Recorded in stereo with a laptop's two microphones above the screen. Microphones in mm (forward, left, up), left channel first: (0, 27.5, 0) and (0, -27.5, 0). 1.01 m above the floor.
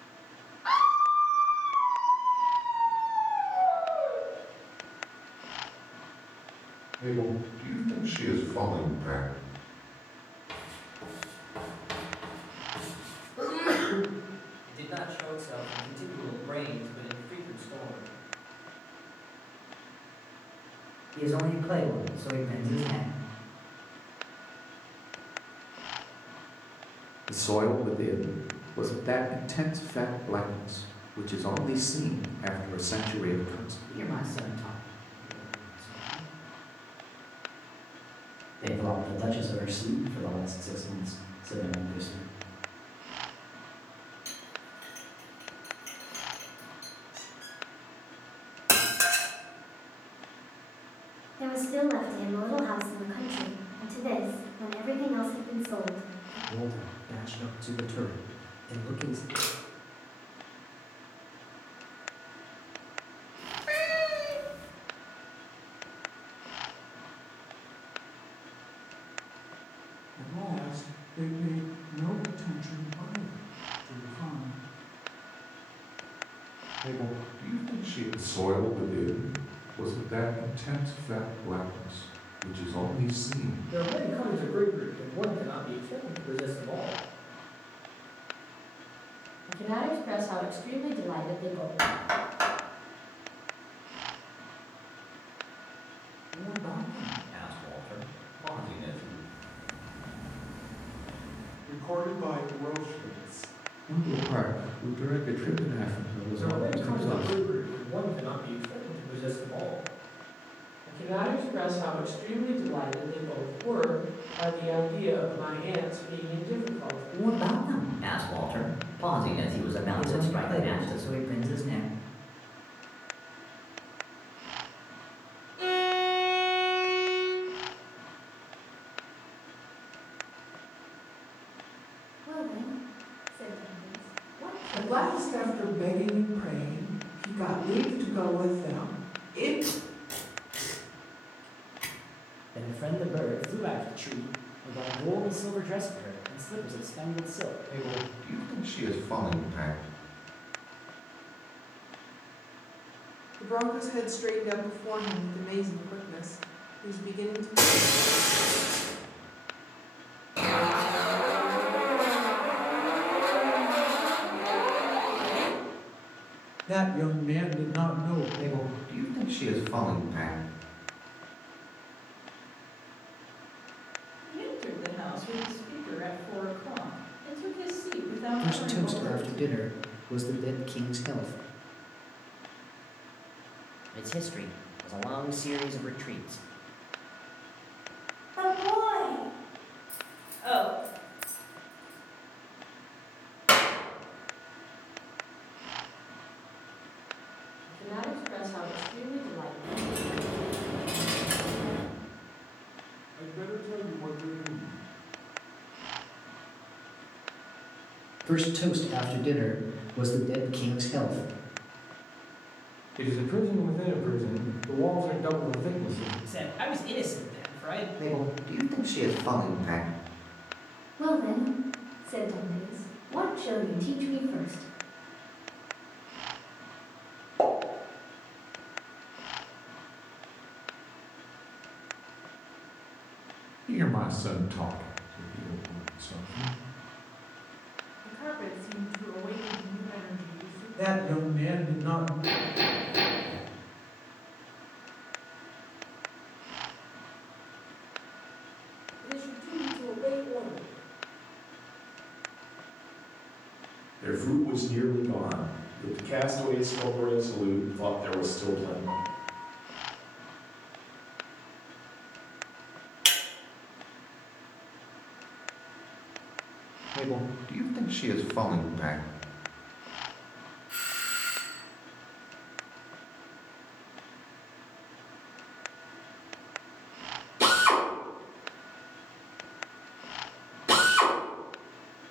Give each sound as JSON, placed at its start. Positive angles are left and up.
{"t": 0.7, "sound": "a scream", "side_deg": 20, "distance_m": 0.8}
{"t": 7.0, "sound": "a man speaking", "side_deg": -75, "distance_m": 1.8}
{"t": 10.5, "sound": "writing", "side_deg": -15, "distance_m": 1.1}
{"t": 13.4, "sound": "a sneeze", "side_deg": 25, "distance_m": 1.1}
{"t": 14.7, "sound": "a man speaking", "side_deg": -55, "distance_m": 1.9}
{"t": 21.1, "sound": "a man speaking", "side_deg": -75, "distance_m": 1.7}
{"t": 27.3, "sound": "a man speaking", "side_deg": 65, "distance_m": 0.6}
{"t": 33.9, "sound": "a man speaking", "side_deg": 30, "distance_m": 1.0}
{"t": 38.6, "sound": "a man speaking", "side_deg": -55, "distance_m": 1.7}
{"t": 44.2, "sound": "a clink", "side_deg": -70, "distance_m": 1.9}
{"t": 47.1, "sound": "a squeak", "side_deg": -60, "distance_m": 1.5}
{"t": 48.7, "sound": "dishes clattering", "side_deg": -60, "distance_m": 0.6}
{"t": 51.4, "sound": "a woman speaking", "side_deg": -65, "distance_m": 2.0}
{"t": 56.5, "sound": "a man speaking", "side_deg": 15, "distance_m": 0.8}
{"t": 59.3, "sound": "crushing", "side_deg": 45, "distance_m": 1.0}
{"t": 63.4, "sound": "a cat meowing", "side_deg": -5, "distance_m": 0.6}
{"t": 70.2, "sound": "a woman speaking", "side_deg": -10, "distance_m": 0.8}
{"t": 76.8, "sound": "a man speaking", "side_deg": -25, "distance_m": 1.4}
{"t": 78.1, "sound": "a man speaking", "side_deg": -35, "distance_m": 1.2}
{"t": 83.7, "sound": "a man speaking", "side_deg": -45, "distance_m": 0.7}
{"t": 89.5, "sound": "a woman speaking", "side_deg": -40, "distance_m": 0.7}
{"t": 91.8, "sound": "knocking", "side_deg": -75, "distance_m": 1.1}
{"t": 96.3, "sound": "a man speaking", "side_deg": -45, "distance_m": 0.8}
{"t": 99.2, "sound": "footsteps", "side_deg": -5, "distance_m": 1.0}
{"t": 101.7, "sound": "a man speaking", "side_deg": -70, "distance_m": 2.0}
{"t": 103.9, "sound": "a man speaking", "side_deg": 10, "distance_m": 1.0}
{"t": 106.4, "sound": "a man speaking", "side_deg": -40, "distance_m": 1.6}
{"t": 110.9, "sound": "a woman speaking", "side_deg": -70, "distance_m": 1.6}
{"t": 117.1, "sound": "a man speaking", "side_deg": 45, "distance_m": 1.0}
{"t": 120.0, "sound": "a man speaking", "side_deg": 0, "distance_m": 1.1}
{"t": 125.6, "sound": "a violin", "side_deg": -60, "distance_m": 0.8}
{"t": 132.3, "sound": "a woman speaking", "side_deg": -50, "distance_m": 1.4}
{"t": 134.7, "sound": "a woman speaking", "side_deg": -70, "distance_m": 1.8}
{"t": 139.6, "sound": "tape being pulled", "side_deg": 30, "distance_m": 1.1}
{"t": 142.6, "sound": "a man speaking", "side_deg": -25, "distance_m": 0.5}
{"t": 147.7, "sound": "a man speaking", "side_deg": 25, "distance_m": 1.3}
{"t": 153.4, "sound": "a woman speaking", "side_deg": 60, "distance_m": 0.6}
{"t": 157.6, "sound": "breaking glass", "side_deg": 75, "distance_m": 0.7}
{"t": 160.4, "sound": "a zipper", "side_deg": -75, "distance_m": 1.5}
{"t": 166.7, "sound": "a woman speaking", "side_deg": -5, "distance_m": 0.7}
{"t": 168.4, "sound": "a man speaking", "side_deg": -30, "distance_m": 1.6}
{"t": 174.3, "sound": "a woman speaking", "side_deg": -70, "distance_m": 1.4}
{"t": 178.4, "sound": "a man speaking", "side_deg": 0, "distance_m": 0.5}
{"t": 183.9, "sound": "a man speaking", "side_deg": 20, "distance_m": 0.5}
{"t": 188.4, "sound": "laughter", "side_deg": -75, "distance_m": 1.6}
{"t": 189.9, "sound": "keys jangling", "side_deg": -50, "distance_m": 1.6}
{"t": 193.5, "sound": "a clap", "side_deg": 40, "distance_m": 1.4}
{"t": 197.7, "sound": "a woman speaking", "side_deg": 30, "distance_m": 0.9}
{"t": 199.6, "sound": "a dropped coin", "side_deg": -35, "distance_m": 0.8}
{"t": 203.2, "sound": "a man speaking", "side_deg": -35, "distance_m": 0.9}
{"t": 208.3, "sound": "a man speaking", "side_deg": -15, "distance_m": 1.0}
{"t": 213.0, "sound": "a man speaking", "side_deg": 50, "distance_m": 0.8}
{"t": 216.3, "sound": "a man speaking", "side_deg": 10, "distance_m": 0.6}
{"t": 218.0, "sound": "a man speaking", "side_deg": -70, "distance_m": 0.7}
{"t": 221.0, "sound": "a woman speaking", "side_deg": -60, "distance_m": 1.6}
{"t": 227.4, "sound": "a pop", "side_deg": -70, "distance_m": 0.9}
{"t": 233.7, "sound": "a man speaking", "side_deg": -35, "distance_m": 0.8}
{"t": 238.0, "sound": "a woman speaking", "side_deg": 50, "distance_m": 0.6}
{"t": 240.8, "sound": "a woman speaking", "side_deg": -45, "distance_m": 1.5}
{"t": 242.2, "sound": "hammering", "side_deg": -45, "distance_m": 1.4}
{"t": 249.0, "sound": "a man speaking", "side_deg": -70, "distance_m": 1.4}
{"t": 254.0, "sound": "a man speaking", "side_deg": -50, "distance_m": 1.9}
{"t": 258.9, "sound": "a piano", "side_deg": -65, "distance_m": 1.0}
{"t": 263.1, "sound": "breaking glass", "side_deg": -15, "distance_m": 0.9}
{"t": 266.9, "sound": "a man speaking", "side_deg": 25, "distance_m": 0.5}
{"t": 270.7, "sound": "a doorbell", "side_deg": -25, "distance_m": 0.6}
{"t": 277.4, "sound": "a drill", "side_deg": -60, "distance_m": 1.5}